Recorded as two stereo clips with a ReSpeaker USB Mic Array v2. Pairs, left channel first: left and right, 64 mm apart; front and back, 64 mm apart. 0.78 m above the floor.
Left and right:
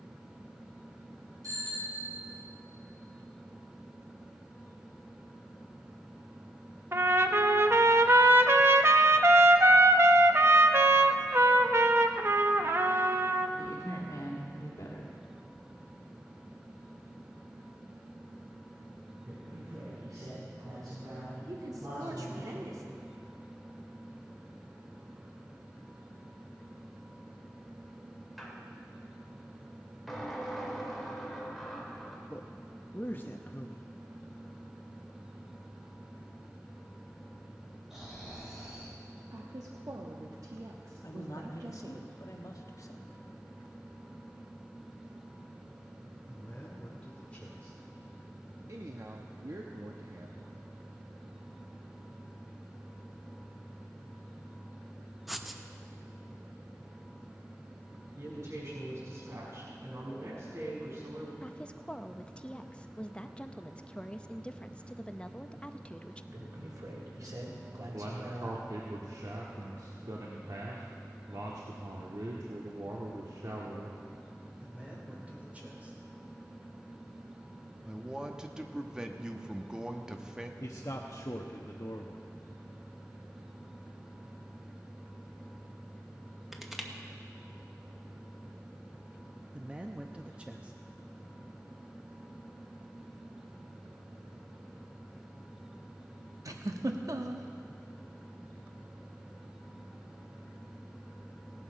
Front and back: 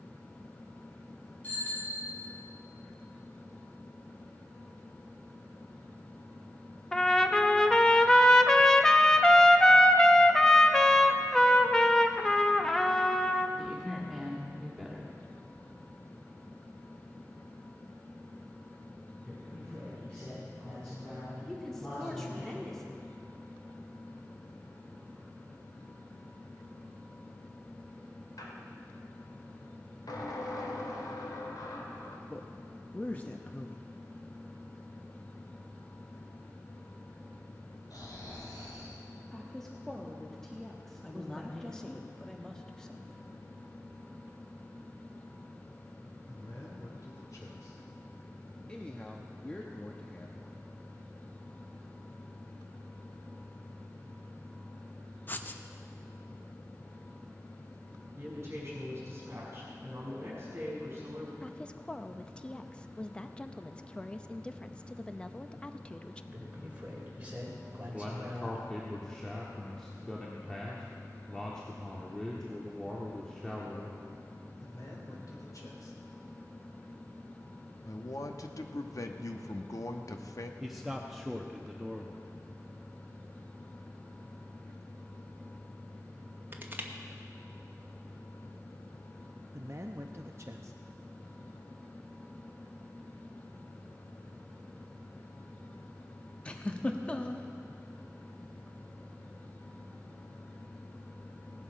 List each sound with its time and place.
1.4 s a bicycle bell: 65° right, 4.5 m
6.9 s a trumpet: 80° right, 0.7 m
13.6 s a woman speaking: 90° left, 2 m
19.2 s a man speaking: 70° right, 5 m
21.5 s a woman speaking: 85° right, 2.5 m
28.4 s a squeak: straight ahead, 1.9 m
32.3 s a man speaking: 50° left, 0.7 m
37.9 s snoring: 5° right, 3.5 m
39.3 s a woman speaking: 85° right, 1.0 m
41.0 s a man speaking: 80° left, 1.4 m
46.3 s a man speaking: 20° left, 2.0 m
48.7 s a man speaking: 70° right, 0.8 m
55.3 s writing: 5° right, 0.6 m
58.1 s a woman speaking: 130° right, 6 m
61.4 s a woman speaking: 50° left, 0.5 m
66.3 s a man speaking: 115° right, 3.5 m
67.8 s a man speaking: 80° right, 1.4 m
74.6 s a man speaking: 25° right, 3 m
77.8 s a man speaking: 15° right, 1.0 m
80.6 s a man speaking: 95° left, 0.8 m
86.5 s crushing: 175° right, 1.1 m
89.5 s a man speaking: 160° right, 0.5 m
96.5 s a giggle: 70° right, 0.9 m